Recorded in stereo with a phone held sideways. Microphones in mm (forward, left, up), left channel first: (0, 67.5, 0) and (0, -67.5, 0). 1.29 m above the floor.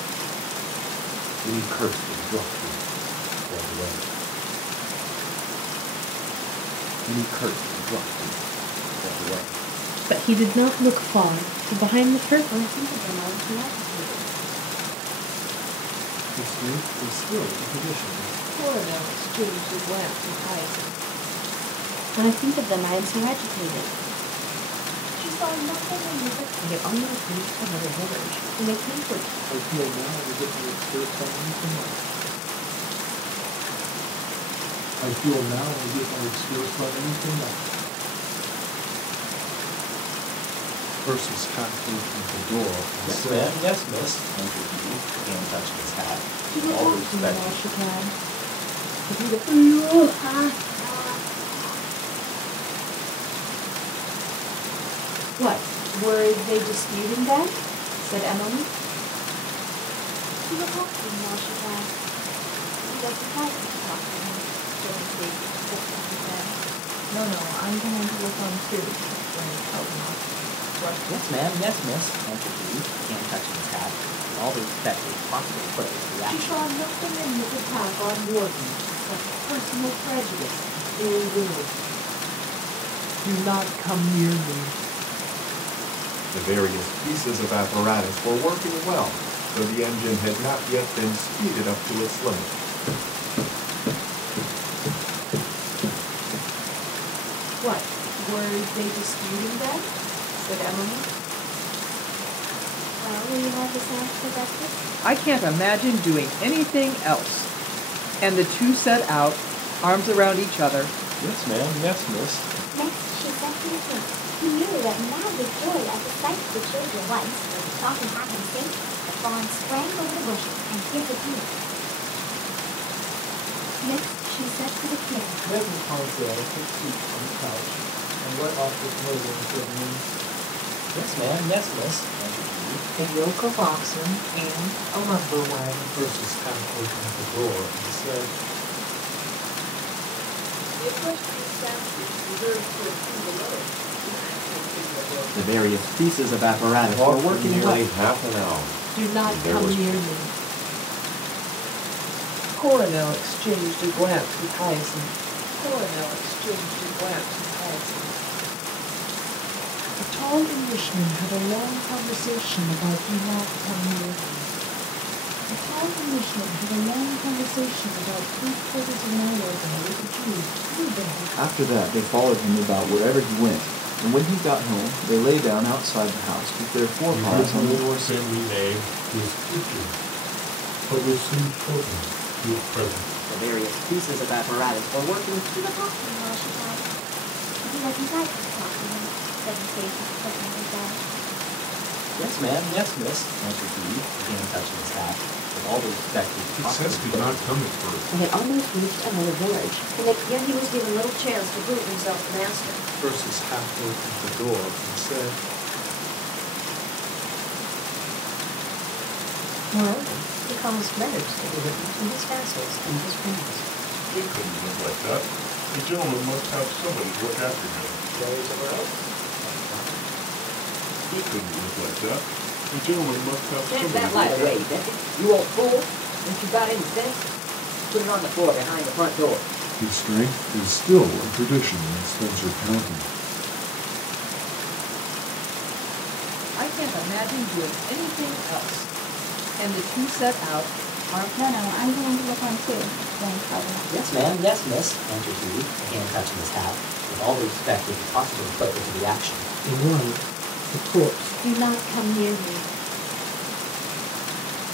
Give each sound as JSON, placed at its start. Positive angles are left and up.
{"t": 1.4, "sound": "a man speaking", "side_deg": -10, "distance_m": 0.8}
{"t": 7.1, "sound": "a man speaking", "side_deg": -25, "distance_m": 0.5}
{"t": 10.1, "sound": "a woman speaking", "side_deg": -80, "distance_m": 0.6}
{"t": 12.5, "sound": "a woman speaking", "side_deg": -15, "distance_m": 0.6}
{"t": 16.4, "sound": "a man speaking", "side_deg": 25, "distance_m": 1.8}
{"t": 18.5, "sound": "a woman speaking", "side_deg": -40, "distance_m": 0.6}
{"t": 22.2, "sound": "a woman speaking", "side_deg": -55, "distance_m": 0.7}
{"t": 25.2, "sound": "a woman speaking", "side_deg": -15, "distance_m": 2.5}
{"t": 26.6, "sound": "a woman speaking", "side_deg": -5, "distance_m": 0.7}
{"t": 29.5, "sound": "a man speaking", "side_deg": -10, "distance_m": 0.8}
{"t": 35.0, "sound": "a man speaking", "side_deg": 20, "distance_m": 1.8}
{"t": 41.1, "sound": "a man speaking", "side_deg": 5, "distance_m": 0.6}
{"t": 43.0, "sound": "a man speaking", "side_deg": 10, "distance_m": 1.8}
{"t": 46.5, "sound": "a woman speaking", "side_deg": 75, "distance_m": 0.6}
{"t": 49.5, "sound": "laughter", "side_deg": -5, "distance_m": 1.4}
{"t": 55.4, "sound": "a woman speaking", "side_deg": 5, "distance_m": 0.9}
{"t": 60.5, "sound": "a woman speaking", "side_deg": 10, "distance_m": 1.0}
{"t": 67.1, "sound": "a woman speaking", "side_deg": 0, "distance_m": 2.0}
{"t": 71.1, "sound": "a man speaking", "side_deg": -10, "distance_m": 0.6}
{"t": 76.2, "sound": "a woman speaking", "side_deg": 20, "distance_m": 1.7}
{"t": 83.2, "sound": "a woman speaking", "side_deg": -15, "distance_m": 0.6}
{"t": 86.3, "sound": "a man speaking", "side_deg": 20, "distance_m": 1.2}
{"t": 92.9, "sound": "footsteps", "side_deg": 0, "distance_m": 1.3}
{"t": 97.6, "sound": "a woman speaking", "side_deg": 20, "distance_m": 1.2}
{"t": 103.0, "sound": "a woman speaking", "side_deg": -5, "distance_m": 1.0}
{"t": 105.0, "sound": "a woman speaking", "side_deg": 15, "distance_m": 0.6}
{"t": 111.2, "sound": "a man speaking", "side_deg": -10, "distance_m": 0.5}
{"t": 112.7, "sound": "a woman speaking", "side_deg": 10, "distance_m": 1.4}
{"t": 117.1, "sound": "a woman speaking", "side_deg": 10, "distance_m": 1.2}
{"t": 123.8, "sound": "a woman speaking", "side_deg": -20, "distance_m": 2.5}
{"t": 125.5, "sound": "a man speaking", "side_deg": 15, "distance_m": 1.6}
{"t": 130.9, "sound": "a man speaking", "side_deg": -60, "distance_m": 0.9}
{"t": 133.0, "sound": "a woman speaking", "side_deg": -25, "distance_m": 1.1}
{"t": 136.0, "sound": "a man speaking", "side_deg": -10, "distance_m": 2.0}
{"t": 140.8, "sound": "a woman speaking", "side_deg": -30, "distance_m": 1.3}
{"t": 145.3, "sound": "a man speaking", "side_deg": -30, "distance_m": 0.7}
{"t": 146.8, "sound": "a man speaking", "side_deg": -45, "distance_m": 1.2}
{"t": 148.9, "sound": "a woman speaking", "side_deg": -5, "distance_m": 0.9}
{"t": 152.6, "sound": "a woman speaking", "side_deg": -5, "distance_m": 2.0}
{"t": 155.6, "sound": "a woman speaking", "side_deg": 15, "distance_m": 1.8}
{"t": 160.0, "sound": "a woman speaking", "side_deg": 5, "distance_m": 0.9}
{"t": 163.1, "sound": "a woman speaking", "side_deg": 40, "distance_m": 1.1}
{"t": 165.5, "sound": "a woman speaking", "side_deg": -80, "distance_m": 0.9}
{"t": 171.4, "sound": "a man speaking", "side_deg": -35, "distance_m": 0.6}
{"t": 177.1, "sound": "a man speaking", "side_deg": -15, "distance_m": 2.5}
{"t": 183.3, "sound": "a man speaking", "side_deg": 25, "distance_m": 0.7}
{"t": 185.5, "sound": "a woman speaking", "side_deg": 5, "distance_m": 1.1}
{"t": 192.2, "sound": "a man speaking", "side_deg": 5, "distance_m": 1.4}
{"t": 196.6, "sound": "a man speaking", "side_deg": 25, "distance_m": 1.4}
{"t": 198.1, "sound": "a woman speaking", "side_deg": 30, "distance_m": 0.8}
{"t": 200.3, "sound": "a woman speaking", "side_deg": 15, "distance_m": 2.5}
{"t": 203.0, "sound": "a man speaking", "side_deg": -5, "distance_m": 0.7}
{"t": 209.7, "sound": "a woman speaking", "side_deg": -30, "distance_m": 1.4}
{"t": 214.1, "sound": "a man speaking", "side_deg": -15, "distance_m": 2.5}
{"t": 218.1, "sound": "a man speaking", "side_deg": -35, "distance_m": 1.1}
{"t": 221.1, "sound": "a man speaking", "side_deg": 45, "distance_m": 1.1}
{"t": 223.7, "sound": "a man speaking", "side_deg": 20, "distance_m": 1.0}
{"t": 229.8, "sound": "a man speaking", "side_deg": 15, "distance_m": 0.7}
{"t": 236.6, "sound": "a woman speaking", "side_deg": -25, "distance_m": 1.0}
{"t": 241.4, "sound": "a woman speaking", "side_deg": -45, "distance_m": 1.3}
{"t": 243.9, "sound": "a man speaking", "side_deg": -10, "distance_m": 1.9}
{"t": 249.6, "sound": "a man speaking", "side_deg": 45, "distance_m": 0.6}
{"t": 251.4, "sound": "a woman speaking", "side_deg": 60, "distance_m": 0.5}